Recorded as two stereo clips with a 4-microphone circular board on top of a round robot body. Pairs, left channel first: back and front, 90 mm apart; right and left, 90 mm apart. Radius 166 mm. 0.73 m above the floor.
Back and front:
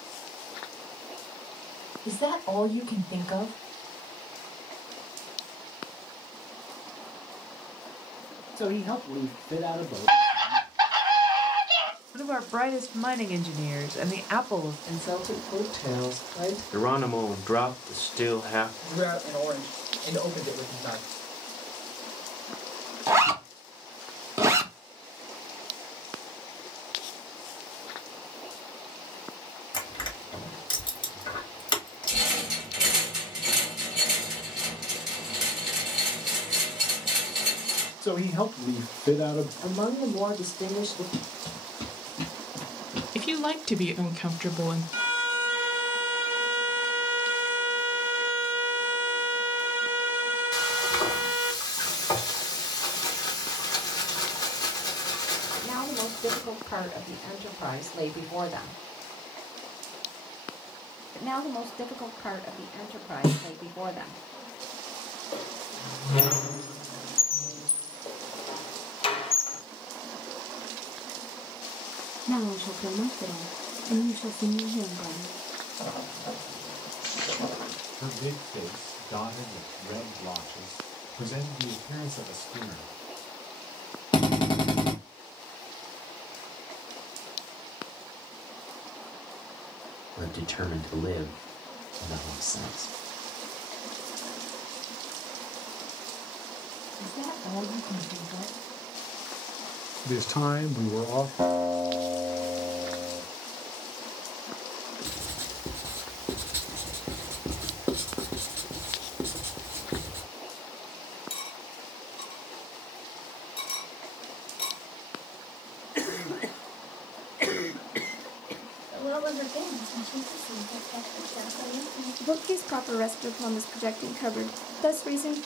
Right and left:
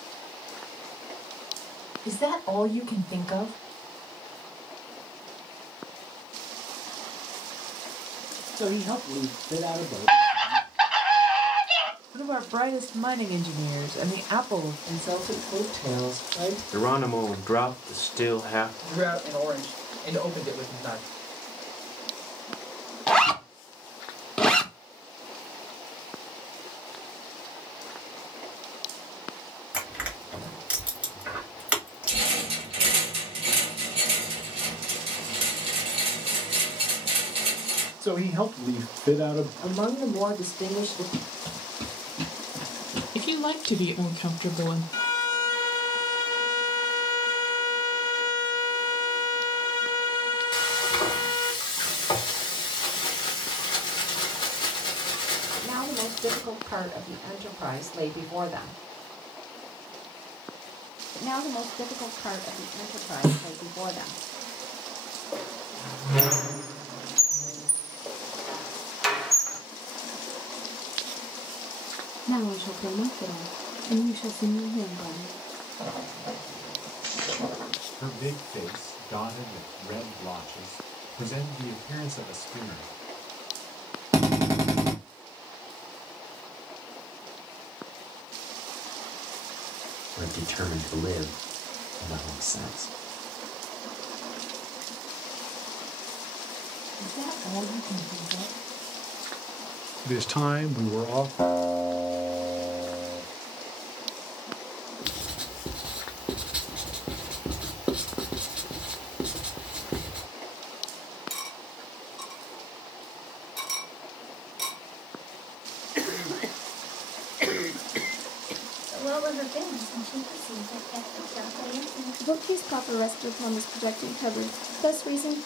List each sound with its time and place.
2.0 s a woman speaking: 140° right, 1.4 m
8.6 s a man speaking: 125° left, 1.6 m
10.1 s a scream: 10° left, 1.2 m
12.1 s a woman speaking: 80° left, 0.7 m
14.9 s a woman speaking: 145° left, 1.7 m
16.7 s a man speaking: 130° right, 1.0 m
18.8 s a man speaking: 165° left, 1.4 m
23.1 s a zipper: 20° right, 0.9 m
29.7 s crushing: 165° left, 1.7 m
32.1 s a rattle: 85° left, 1.1 m
38.0 s a man speaking: 140° left, 1.2 m
39.6 s a woman speaking: 155° right, 1.3 m
41.1 s running footsteps: 140° left, 1.4 m; by 43.0 s 75° left, 0.8 m
43.1 s a woman speaking: 95° right, 0.7 m
44.9 s a violin: 60° right, 0.9 m
50.5 s frying: 130° right, 0.7 m
55.6 s a woman speaking: 140° left, 1.8 m
61.1 s a woman speaking: 120° right, 0.8 m
63.2 s a snare drum: 155° left, 1.0 m
65.3 s a squeak: straight behind, 0.7 m
72.3 s a woman speaking: 120° right, 1.3 m
75.8 s a splash: 125° left, 0.7 m
78.0 s a man speaking: 140° right, 1.4 m
84.1 s a drill: 145° left, 0.8 m
90.2 s a man speaking: 145° left, 1.5 m
97.0 s a woman speaking: 140° right, 1.7 m
100.0 s a man speaking: straight behind, 0.5 m
101.4 s a guitar: 40° right, 1.2 m
105.0 s writing: 25° left, 0.9 m
111.3 s cutlery clinking: straight behind, 0.8 m
116.0 s a cough: 145° left, 0.8 m
118.9 s a woman speaking: 175° right, 1.3 m
122.2 s a woman speaking: 115° right, 0.6 m